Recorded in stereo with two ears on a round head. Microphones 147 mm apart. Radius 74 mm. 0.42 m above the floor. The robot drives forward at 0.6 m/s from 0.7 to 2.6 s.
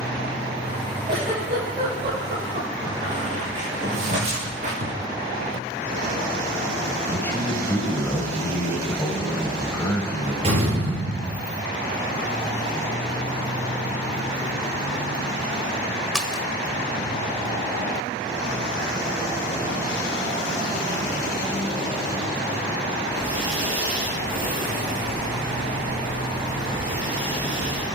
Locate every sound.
1.1 s a giggle: 30° right (ahead or behind), 8 m
2.8 s a squeak: 40° right (ahead or behind), 7.5 m
4.8 s a thud: 65° right (ahead or behind), 5 m
7.1 s a man speaking: 15° left (ahead or behind), 1.7 m
10.4 s a door slam: 35° right (ahead or behind), 6.5 m
16.1 s a splash: 5° left (ahead or behind), 1.0 m
23.1 s breathing: 30° right (ahead or behind), 5.5 m